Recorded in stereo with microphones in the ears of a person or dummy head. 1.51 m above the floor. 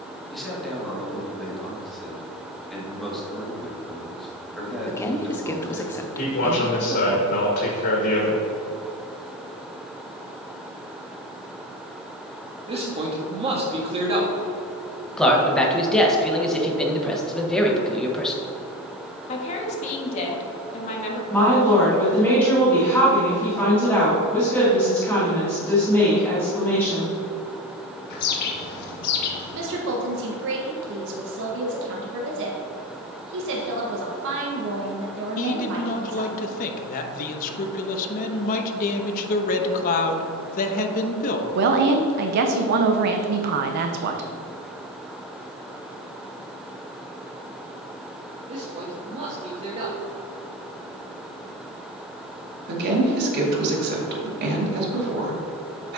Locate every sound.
0.3 s a man speaking: centre (ahead or behind), 2 m
4.9 s a woman speaking: 15° left (ahead or behind), 0.7 m
6.2 s a man speaking: 60° left (ahead or behind), 2.0 m
12.7 s a man speaking: 30° right (ahead or behind), 1.6 m
15.2 s a man speaking: 5° left (ahead or behind), 1.3 m
19.3 s a woman speaking: 35° left (ahead or behind), 1.7 m
21.3 s a woman speaking: 15° left (ahead or behind), 1.8 m
28.1 s a bird: 55° left (ahead or behind), 1.3 m
29.5 s a woman speaking: 70° right (ahead or behind), 1.3 m
35.4 s a man speaking: 45° left (ahead or behind), 1.0 m
41.5 s a woman speaking: 55° right (ahead or behind), 0.8 m
48.5 s a man speaking: 35° right (ahead or behind), 2.5 m
52.7 s a woman speaking: 55° right (ahead or behind), 2 m